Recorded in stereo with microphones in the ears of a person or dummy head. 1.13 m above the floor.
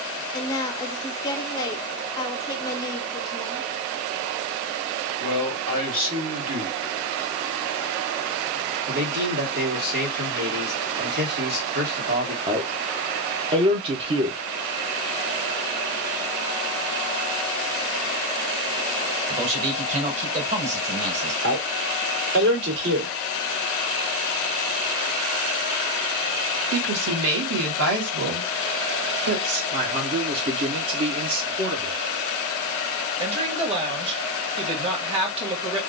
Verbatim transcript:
And now, as it is getting late, I will take my leave for tonight. Well, I have seen you do. They deemed that they were saved from Hades, and Theseus first of all I, I learned it here. Bolsheviki cannot keep their promises to the masses. I, I learned it here. Secrecy may be advisable. Yes, my hunger was beginning to be insupportable. Entering the lounge, he did not have to look around.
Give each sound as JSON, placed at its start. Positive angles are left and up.
{"t": 0.3, "sound": "a woman speaking", "side_deg": 15, "distance_m": 0.6}
{"t": 5.2, "sound": "a man speaking", "side_deg": -70, "distance_m": 2.0}
{"t": 8.9, "sound": "a man speaking", "side_deg": -50, "distance_m": 1.2}
{"t": 12.5, "sound": "a man speaking", "side_deg": -25, "distance_m": 0.5}
{"t": 19.3, "sound": "a man speaking", "side_deg": -35, "distance_m": 2.0}
{"t": 21.4, "sound": "a man speaking", "side_deg": -60, "distance_m": 2.0}
{"t": 26.7, "sound": "a woman speaking", "side_deg": -70, "distance_m": 1.9}
{"t": 29.7, "sound": "a man speaking", "side_deg": -30, "distance_m": 0.8}
{"t": 33.2, "sound": "a woman speaking", "side_deg": -30, "distance_m": 1.7}